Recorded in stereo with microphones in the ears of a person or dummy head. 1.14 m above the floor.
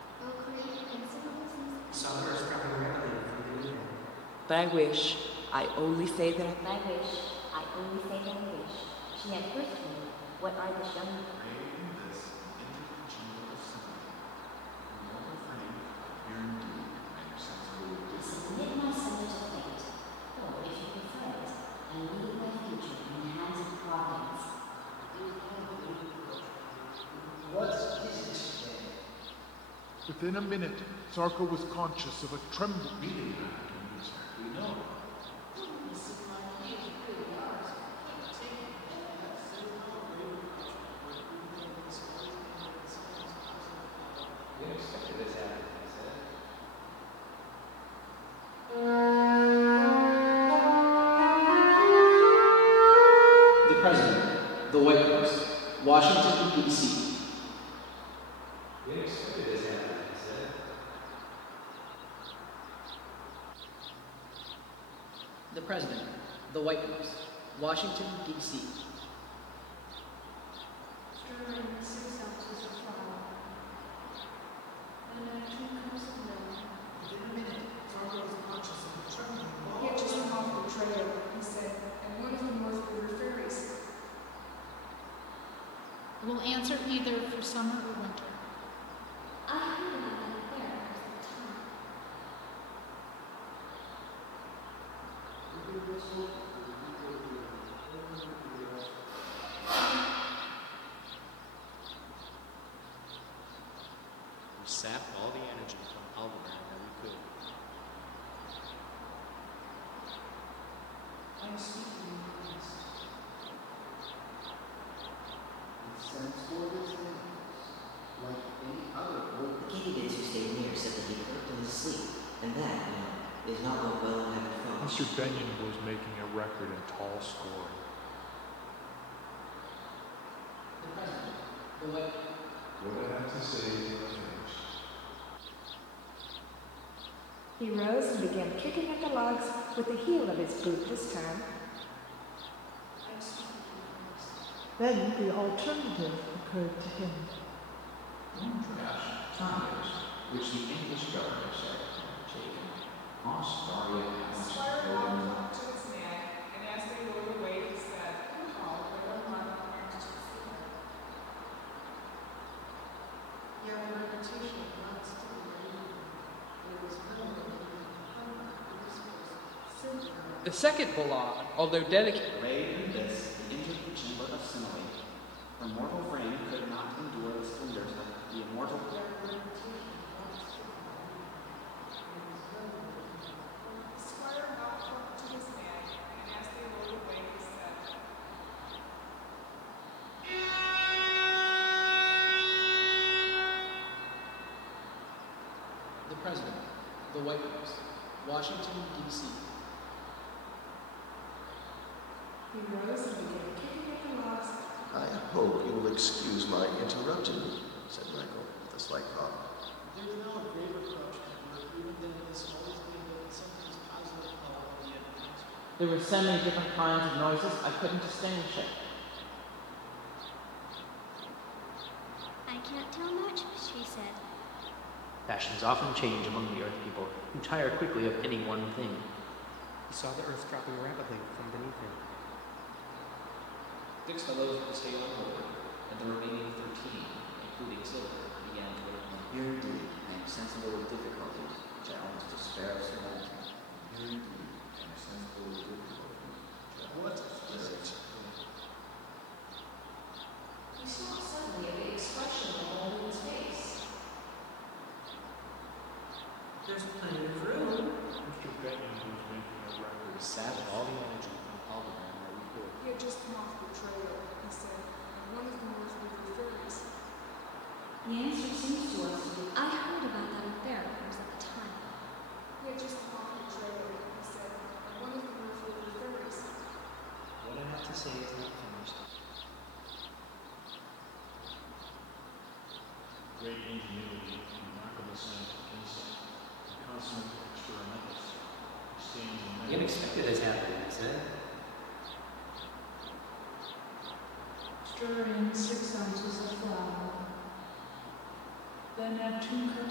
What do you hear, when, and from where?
0.2 s a woman speaking: 10° right (ahead or behind), 1.6 m
1.9 s a man speaking: 50° right (ahead or behind), 3 m
4.5 s a woman speaking: centre (ahead or behind), 0.6 m
6.6 s a woman speaking: 5° left (ahead or behind), 1.3 m
11.3 s a man speaking: 70° right (ahead or behind), 1.7 m
16.0 s a man speaking: centre (ahead or behind), 2 m
18.1 s a woman speaking: 50° left (ahead or behind), 3 m
25.0 s a man speaking: 50° left (ahead or behind), 3 m
27.5 s a man speaking: 20° left (ahead or behind), 4 m
30.1 s a man speaking: 5° left (ahead or behind), 0.6 m
33.0 s a man speaking: 40° left (ahead or behind), 2.5 m
35.5 s a woman speaking: 30° right (ahead or behind), 3 m
39.4 s a man speaking: 60° right (ahead or behind), 2 m
44.6 s a man speaking: 20° right (ahead or behind), 1.4 m
48.7 s a flute: 30° right (ahead or behind), 2.5 m
53.6 s a man speaking: 35° left (ahead or behind), 2 m
58.8 s a man speaking: 50° right (ahead or behind), 3.5 m
65.5 s a man speaking: 5° right (ahead or behind), 1.0 m
71.2 s a woman speaking: 5° right (ahead or behind), 2.5 m
77.0 s a man speaking: 55° right (ahead or behind), 3.5 m
79.8 s a woman speaking: 60° left (ahead or behind), 2 m
86.2 s a woman speaking: 30° left (ahead or behind), 0.9 m
89.5 s a woman speaking: 30° left (ahead or behind), 2.5 m
95.5 s a man speaking: 55° right (ahead or behind), 3 m
99.1 s sawing: 20° right (ahead or behind), 3 m
104.6 s a man speaking: 60° left (ahead or behind), 0.8 m
111.4 s a woman speaking: 75° left (ahead or behind), 3.5 m
115.8 s a man speaking: 15° left (ahead or behind), 1.8 m
119.6 s a man speaking: 30° right (ahead or behind), 1.3 m
124.8 s a man speaking: centre (ahead or behind), 0.5 m
130.8 s a man speaking: 30° left (ahead or behind), 2.5 m
132.8 s a man speaking: 20° right (ahead or behind), 1.7 m
137.6 s a woman speaking: 10° left (ahead or behind), 0.9 m
143.0 s a woman speaking: 55° left (ahead or behind), 3.5 m
144.8 s a woman speaking: 15° right (ahead or behind), 0.6 m
148.3 s a man speaking: 40° left (ahead or behind), 1.9 m
154.3 s a woman speaking: 15° left (ahead or behind), 3 m
158.3 s a woman speaking: 35° left (ahead or behind), 4 m
163.6 s a woman speaking: 60° right (ahead or behind), 2 m
170.4 s a woman speaking: centre (ahead or behind), 0.6 m
172.3 s a man speaking: 20° left (ahead or behind), 1.8 m
178.9 s a woman speaking: 70° left (ahead or behind), 3 m
183.9 s a woman speaking: 55° left (ahead or behind), 1.4 m
190.2 s a violin: 45° right (ahead or behind), 1.5 m
196.1 s a man speaking: 25° left (ahead or behind), 1.3 m
202.5 s a woman speaking: 50° right (ahead or behind), 2 m
204.9 s a man speaking: 70° left (ahead or behind), 1.3 m
209.9 s a man speaking: 60° right (ahead or behind), 1.7 m
215.8 s a woman speaking: 25° right (ahead or behind), 0.6 m
222.5 s a woman speaking: 55° left (ahead or behind), 0.6 m
225.3 s a man speaking: centre (ahead or behind), 0.8 m
229.9 s a man speaking: 35° left (ahead or behind), 0.6 m
234.1 s a man speaking: 40° right (ahead or behind), 1.0 m
239.1 s a man speaking: 15° right (ahead or behind), 1.2 m
243.7 s a man speaking: 85° right, 1.4 m
246.9 s a man speaking: 80° right, 1.3 m
250.8 s a woman speaking: 15° right (ahead or behind), 3.5 m
256.7 s a woman speaking: 75° right (ahead or behind), 1.7 m
258.2 s a man speaking: 10° right (ahead or behind), 0.8 m
260.1 s a man speaking: 15° right (ahead or behind), 0.7 m
262.8 s a woman speaking: 80° left, 1.6 m
268.1 s a woman speaking: 10° right (ahead or behind), 1.5 m
269.6 s a woman speaking: 50° right (ahead or behind), 1.3 m
272.6 s a woman speaking: 20° right (ahead or behind), 2 m
277.4 s a man speaking: 30° right (ahead or behind), 1.2 m
283.2 s a man speaking: centre (ahead or behind), 1.2 m
289.7 s a man speaking: 60° right (ahead or behind), 1.1 m
294.9 s a woman speaking: 65° left (ahead or behind), 3 m